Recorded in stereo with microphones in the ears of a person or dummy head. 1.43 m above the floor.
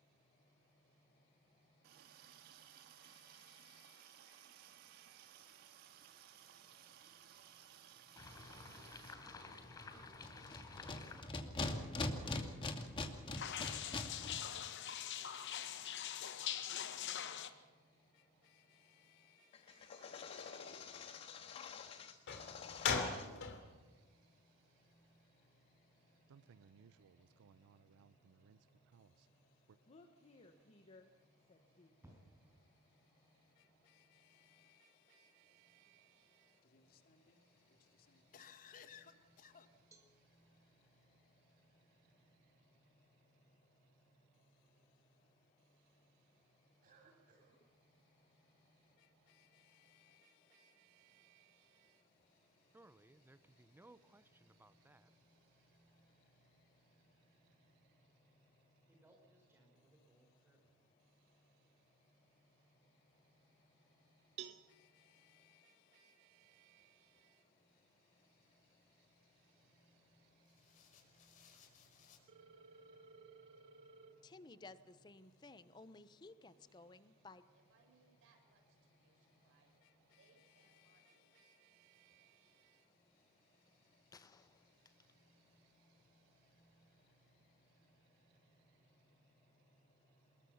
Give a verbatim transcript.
Something unusual was going on around the Marinsky Palace. Where Look here, Peter, said Duke. Did you understand it? Did you listen? Surely there can be no question about that. He belted his gem with a gold serpent. Timmy does the same thing, only he gets going by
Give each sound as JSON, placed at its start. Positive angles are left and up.
{"t": 1.8, "sound": "a running tap", "side_deg": -50, "distance_m": 1.5}
{"t": 8.2, "sound": "boiling", "side_deg": 30, "distance_m": 2.0}
{"t": 10.2, "sound": "a rattle", "side_deg": 30, "distance_m": 2.5}
{"t": 13.4, "sound": "dripping", "side_deg": 75, "distance_m": 1.6}
{"t": 19.5, "sound": "a drill", "side_deg": 45, "distance_m": 1.4}
{"t": 22.3, "sound": "a door slam", "side_deg": 80, "distance_m": 3.0}
{"t": 26.3, "sound": "a man speaking", "side_deg": -65, "distance_m": 0.7}
{"t": 29.9, "sound": "a woman speaking", "side_deg": 40, "distance_m": 1.2}
{"t": 32.0, "sound": "an explosion", "side_deg": -5, "distance_m": 5.0}
{"t": 36.6, "sound": "a man speaking", "side_deg": 65, "distance_m": 3.0}
{"t": 38.3, "sound": "a cough", "side_deg": 55, "distance_m": 1.5}
{"t": 39.9, "sound": "a cowbell", "side_deg": -20, "distance_m": 2.5}
{"t": 46.8, "sound": "a cough", "side_deg": -40, "distance_m": 8.5}
{"t": 52.7, "sound": "a man speaking", "side_deg": 0, "distance_m": 0.6}
{"t": 58.9, "sound": "a man speaking", "side_deg": -5, "distance_m": 5.0}
{"t": 64.4, "sound": "a cowbell", "side_deg": -35, "distance_m": 0.8}
{"t": 70.5, "sound": "tearing paper", "side_deg": 50, "distance_m": 5.5}
{"t": 72.3, "sound": "a ringtone", "side_deg": -25, "distance_m": 1.0}
{"t": 74.2, "sound": "a woman speaking", "side_deg": 25, "distance_m": 1.1}
{"t": 77.5, "sound": "a woman speaking", "side_deg": -80, "distance_m": 6.5}
{"t": 84.1, "sound": "a gunshot", "side_deg": 30, "distance_m": 0.8}